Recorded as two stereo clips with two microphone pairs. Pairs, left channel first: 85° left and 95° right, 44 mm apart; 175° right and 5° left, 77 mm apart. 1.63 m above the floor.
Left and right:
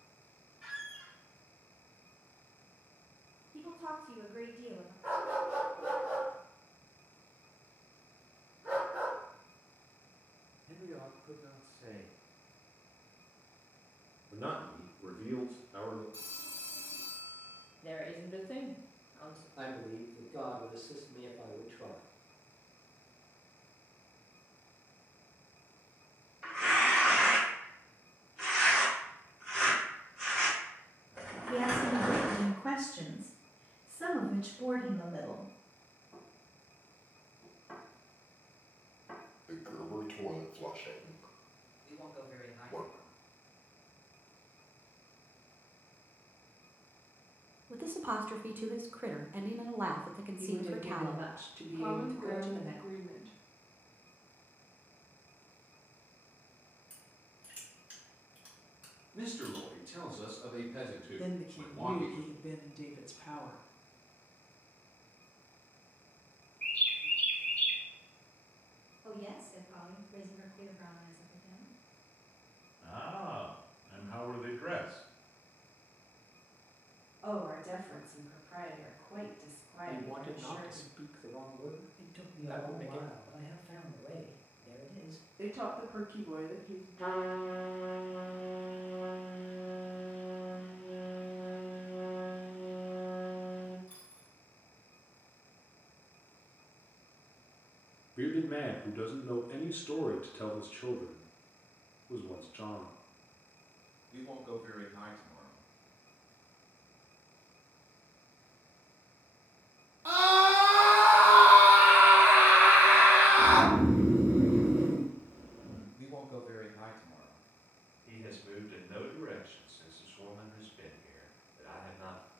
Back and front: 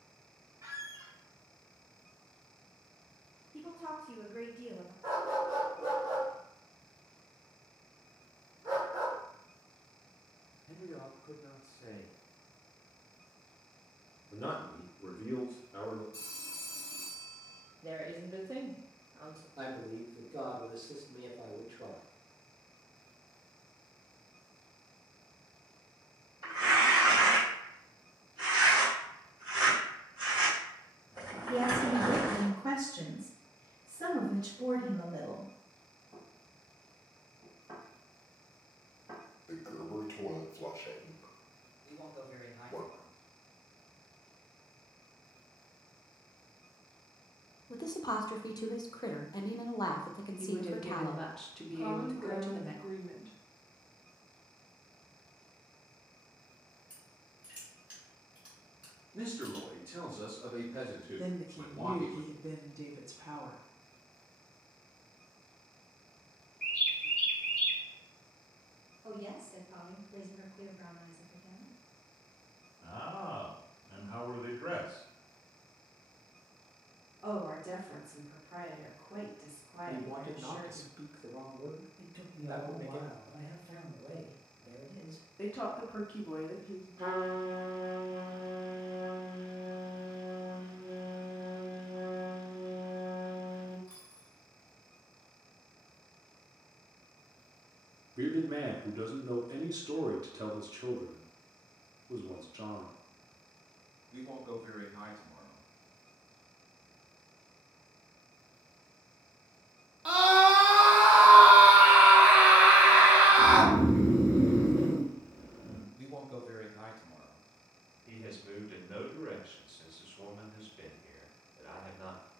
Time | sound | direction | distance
0.6 | a squeak | 15° right | 0.6 m
3.5 | a woman speaking | 75° right | 0.6 m
5.0 | a dog barking | 45° right | 1.7 m
10.7 | a man speaking | 125° right | 0.7 m
14.3 | a man speaking | 110° right | 0.9 m
16.1 | a phone ringing | 50° right | 1.8 m
17.8 | a woman speaking | 30° left | 0.6 m
19.6 | a man speaking | 20° right | 1.5 m
26.4 | tearing paper | 15° right | 1.7 m
31.5 | a woman speaking | 30° right | 1.3 m
36.1 | knocking | 25° right | 1.0 m
39.5 | a toilet flushing | 145° left | 0.6 m
41.8 | a man speaking | 10° right | 1.9 m
47.7 | a woman speaking | 145° right | 0.5 m
50.4 | a woman speaking | 90° right | 0.8 m
51.7 | a woman speaking | 15° right | 2.0 m
56.9 | crushing | 60° right | 1.2 m
59.1 | a man speaking | 55° right | 1.5 m
61.2 | a woman speaking | 15° left | 0.6 m
66.6 | a bird | 120° left | 0.7 m
69.0 | a woman speaking | 50° right | 1.7 m
72.8 | a man speaking | 15° right | 1.5 m
77.2 | a woman speaking | 50° right | 1.4 m
79.9 | a man speaking | 30° right | 0.6 m
82.0 | a man speaking | 15° right | 0.9 m
85.4 | a woman speaking | 105° right | 0.6 m
87.0 | a trumpet | 5° left | 0.7 m
93.9 | a dropped coin | 50° right | 1.9 m
98.2 | a man speaking | 40° left | 0.6 m
104.1 | a man speaking | 40° right | 1.2 m
110.0 | a scream | 70° right | 0.9 m
113.4 | snoring | 65° right | 0.9 m
116.0 | a man speaking | 90° left | 0.8 m
118.1 | a man speaking | 75° right | 1.1 m